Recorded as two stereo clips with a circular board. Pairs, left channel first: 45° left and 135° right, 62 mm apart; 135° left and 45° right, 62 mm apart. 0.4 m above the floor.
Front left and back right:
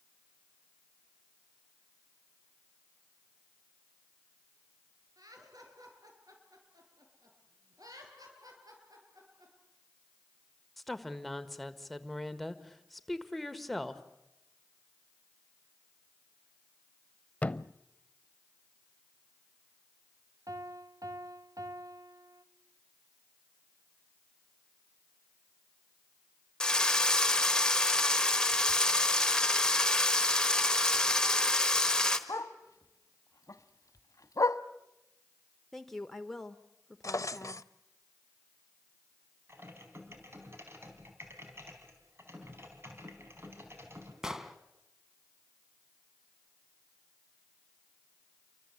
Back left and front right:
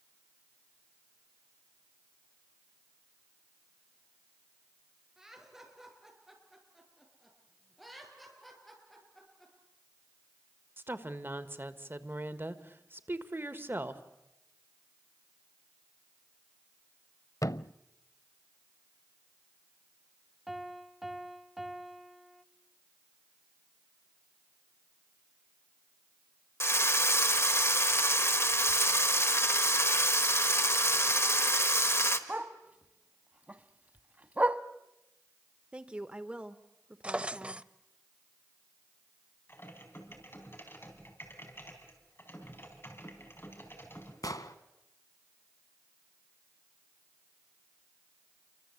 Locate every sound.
5.2 s laughter: 130° right, 6.5 m; by 9.5 s 140° right, 8 m
10.8 s a woman speaking: 40° right, 1.5 m
17.4 s a thud: 110° left, 0.5 m
20.5 s a piano: 135° right, 1.0 m
26.6 s a drill: 120° left, 1.4 m
32.3 s a dog barking: 20° left, 0.8 m
35.7 s a woman speaking: 30° right, 1.1 m
37.0 s a drawer: 25° left, 0.6 m
39.5 s typing on a keyboard: straight behind, 4 m
44.2 s an explosion: 145° left, 1.4 m